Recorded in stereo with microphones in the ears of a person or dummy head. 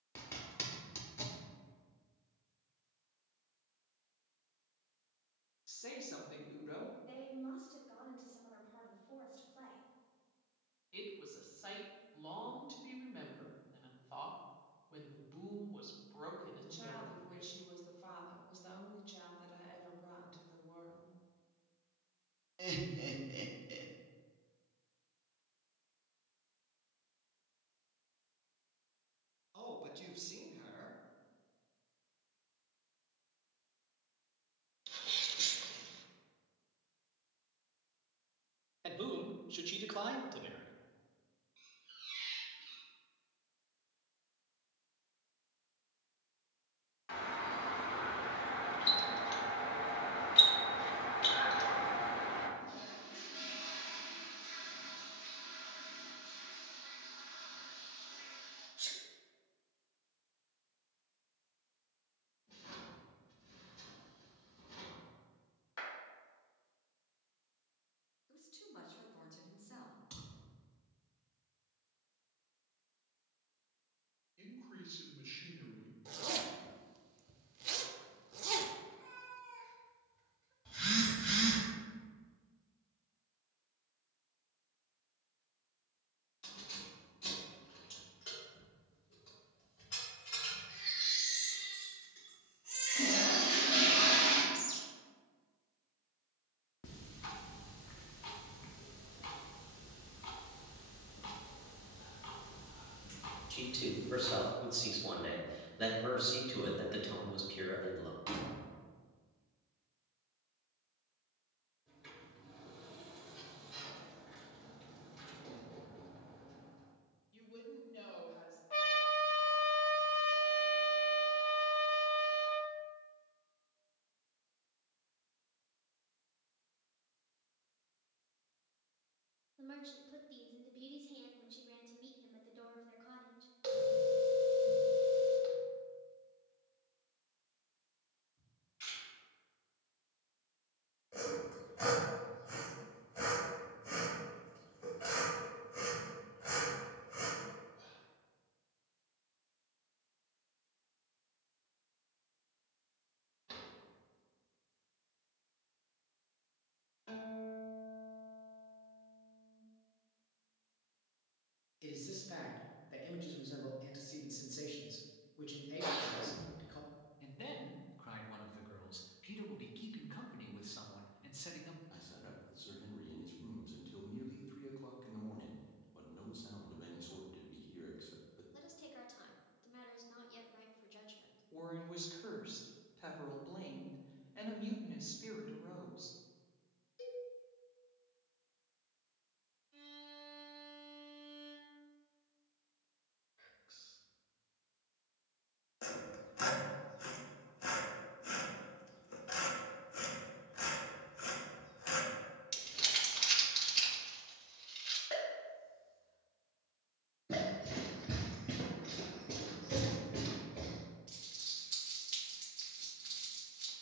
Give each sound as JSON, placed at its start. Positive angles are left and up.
{"t": 0.1, "sound": "a zipper", "side_deg": 20, "distance_m": 0.7}
{"t": 5.7, "sound": "a woman speaking", "side_deg": 80, "distance_m": 0.6}
{"t": 7.0, "sound": "a woman speaking", "side_deg": 20, "distance_m": 2.0}
{"t": 10.9, "sound": "a woman speaking", "side_deg": 10, "distance_m": 1.2}
{"t": 16.6, "sound": "a woman speaking", "side_deg": 10, "distance_m": 1.7}
{"t": 22.6, "sound": "laughter", "side_deg": -20, "distance_m": 0.7}
{"t": 29.5, "sound": "a man speaking", "side_deg": -55, "distance_m": 1.1}
{"t": 34.9, "sound": "a sneeze", "side_deg": -25, "distance_m": 0.6}
{"t": 38.8, "sound": "a man speaking", "side_deg": -25, "distance_m": 0.6}
{"t": 41.6, "sound": "a squeak", "side_deg": -10, "distance_m": 0.7}
{"t": 47.1, "sound": "a doorbell", "side_deg": 60, "distance_m": 0.8}
{"t": 52.6, "sound": "a toilet flushing", "side_deg": 30, "distance_m": 1.0}
{"t": 58.8, "sound": "a sneeze", "side_deg": -15, "distance_m": 0.6}
{"t": 62.5, "sound": "a drawer", "side_deg": 30, "distance_m": 1.5}
{"t": 65.8, "sound": "a clap", "side_deg": 80, "distance_m": 1.2}
{"t": 68.3, "sound": "a woman speaking", "side_deg": 55, "distance_m": 0.9}
{"t": 70.1, "sound": "a thud", "side_deg": 10, "distance_m": 1.5}
{"t": 74.4, "sound": "a man speaking", "side_deg": -10, "distance_m": 1.2}
{"t": 76.0, "sound": "a zipper", "side_deg": -40, "distance_m": 0.6}
{"t": 78.9, "sound": "a cat meowing", "side_deg": -5, "distance_m": 1.6}
{"t": 80.7, "sound": "a phone buzzing", "side_deg": 0, "distance_m": 1.0}
{"t": 86.4, "sound": "keys jangling", "side_deg": 55, "distance_m": 1.4}
{"t": 90.7, "sound": "a baby crying", "side_deg": 10, "distance_m": 1.8}
{"t": 93.0, "sound": "a toilet flushing", "side_deg": 30, "distance_m": 1.2}
{"t": 94.5, "sound": "a bird", "side_deg": 40, "distance_m": 1.4}
{"t": 96.8, "sound": "ticking", "side_deg": 60, "distance_m": 0.6}
{"t": 103.5, "sound": "a man speaking", "side_deg": 5, "distance_m": 1.9}
{"t": 108.3, "sound": "a door slam", "side_deg": -20, "distance_m": 0.8}
{"t": 111.9, "sound": "a sliding door", "side_deg": 0, "distance_m": 1.0}
{"t": 117.3, "sound": "a woman speaking", "side_deg": 60, "distance_m": 1.3}
{"t": 118.7, "sound": "a trumpet", "side_deg": 30, "distance_m": 0.6}
{"t": 129.6, "sound": "a woman speaking", "side_deg": -20, "distance_m": 0.5}
{"t": 133.6, "sound": "a phone ringing", "side_deg": -30, "distance_m": 0.8}
{"t": 138.4, "sound": "a camera shutter", "side_deg": 15, "distance_m": 1.5}
{"t": 141.1, "sound": "sawing", "side_deg": 10, "distance_m": 1.2}
{"t": 147.7, "sound": "whispering", "side_deg": 60, "distance_m": 2.0}
{"t": 153.5, "sound": "a drawer", "side_deg": -35, "distance_m": 1.3}
{"t": 157.1, "sound": "a guitar", "side_deg": 25, "distance_m": 0.9}
{"t": 161.8, "sound": "a man speaking", "side_deg": 65, "distance_m": 0.9}
{"t": 165.8, "sound": "a whoosh", "side_deg": 20, "distance_m": 1.0}
{"t": 167.2, "sound": "a man speaking", "side_deg": 30, "distance_m": 0.5}
{"t": 171.9, "sound": "a man speaking", "side_deg": 20, "distance_m": 0.8}
{"t": 178.5, "sound": "a woman speaking", "side_deg": 70, "distance_m": 0.8}
{"t": 181.5, "sound": "a woman speaking", "side_deg": 10, "distance_m": 0.8}
{"t": 187.0, "sound": "a cowbell", "side_deg": 75, "distance_m": 0.7}
{"t": 189.7, "sound": "a violin", "side_deg": -30, "distance_m": 1.3}
{"t": 193.4, "sound": "whispering", "side_deg": 20, "distance_m": 0.8}
{"t": 195.8, "sound": "sawing", "side_deg": 85, "distance_m": 0.6}
{"t": 202.5, "sound": "crumpling", "side_deg": 5, "distance_m": 0.9}
{"t": 205.1, "sound": "a pop", "side_deg": 15, "distance_m": 0.8}
{"t": 207.3, "sound": "running footsteps", "side_deg": -5, "distance_m": 1.8}
{"t": 211.1, "sound": "crumpling", "side_deg": -5, "distance_m": 1.0}